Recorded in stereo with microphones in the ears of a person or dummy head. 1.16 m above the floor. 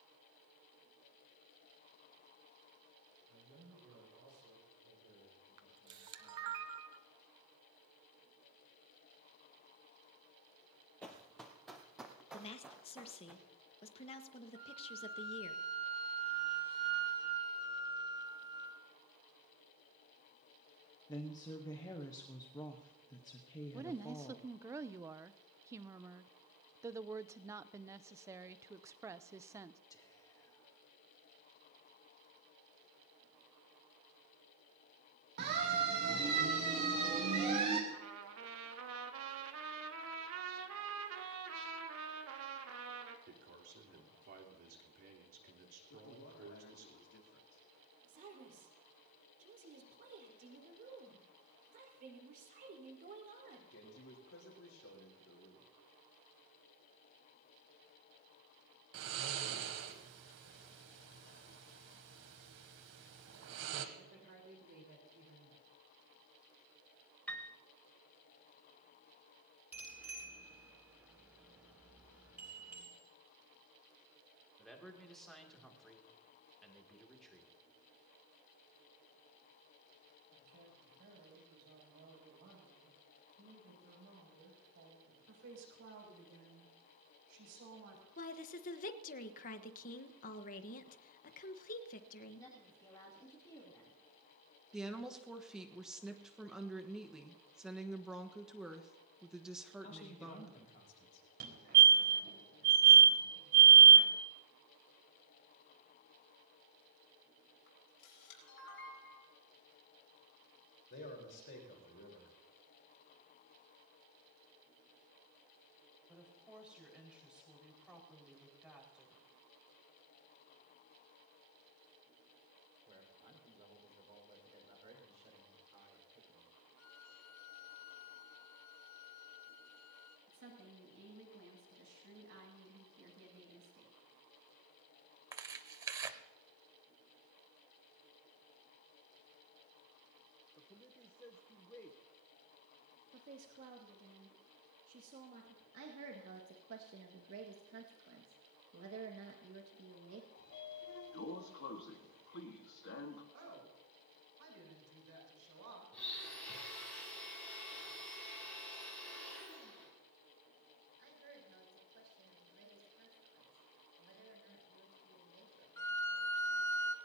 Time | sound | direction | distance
3.3 | a man speaking | 85° right | 7 m
5.6 | a camera shutter | 25° right (ahead or behind) | 1.0 m
11.0 | running footsteps | 5° left (ahead or behind) | 1.3 m
12.3 | a woman speaking | 30° left (ahead or behind) | 1.5 m
14.6 | a flute | 30° right (ahead or behind) | 3 m
21.1 | a woman speaking | 20° left (ahead or behind) | 1.1 m
23.7 | a woman speaking | 15° right (ahead or behind) | 0.5 m
29.9 | whispering | 20° left (ahead or behind) | 2.5 m
35.4 | a siren | 50° right (ahead or behind) | 2.5 m
37.9 | a trumpet | 80° right | 1.8 m
43.3 | a man speaking | 55° right (ahead or behind) | 3.5 m
45.9 | a man speaking | 65° left (ahead or behind) | 2.5 m
48.1 | a woman speaking | 45° right (ahead or behind) | 4.5 m
53.7 | a man speaking | 85° left | 4.5 m
58.9 | snoring | 70° right (ahead or behind) | 2.5 m
64.0 | a woman speaking | 60° right (ahead or behind) | 4.5 m
67.3 | a piano | 10° left (ahead or behind) | 1.4 m
69.7 | a bicycle bell | 10° right (ahead or behind) | 8.5 m
74.6 | a man speaking | centre (ahead or behind) | 2.5 m
80.3 | a man speaking | 55° right (ahead or behind) | 8 m
85.3 | a woman speaking | 65° right (ahead or behind) | 7 m
88.2 | a woman speaking | 45° left (ahead or behind) | 1.2 m
92.4 | a woman speaking | 15° left (ahead or behind) | 3 m
94.7 | a woman speaking | 5° right (ahead or behind) | 1.2 m
99.8 | a man speaking | 40° left (ahead or behind) | 7.5 m
101.4 | a fire alarm | 50° right (ahead or behind) | 4.5 m
107.7 | a camera shutter | 60° left (ahead or behind) | 7.5 m
110.9 | a man speaking | 50° left (ahead or behind) | 4 m
116.1 | a woman speaking | 5° right (ahead or behind) | 5 m
122.9 | a man speaking | 35° right (ahead or behind) | 5 m
126.8 | a violin | 50° left (ahead or behind) | 1.2 m
130.3 | a woman speaking | 70° right (ahead or behind) | 8.5 m
135.3 | tearing paper | 20° right (ahead or behind) | 1.2 m
140.6 | a man speaking | 15° left (ahead or behind) | 0.9 m
143.1 | a woman speaking | 45° right (ahead or behind) | 2.5 m
145.7 | a woman speaking | 75° right (ahead or behind) | 1.8 m
150.3 | a sliding door | 55° left (ahead or behind) | 1.6 m
153.3 | a woman speaking | 85° right | 8 m
155.9 | a blender | 5° left (ahead or behind) | 8.5 m
161.0 | a woman speaking | 70° right (ahead or behind) | 7.5 m
165.8 | a violin | 10° left (ahead or behind) | 0.8 m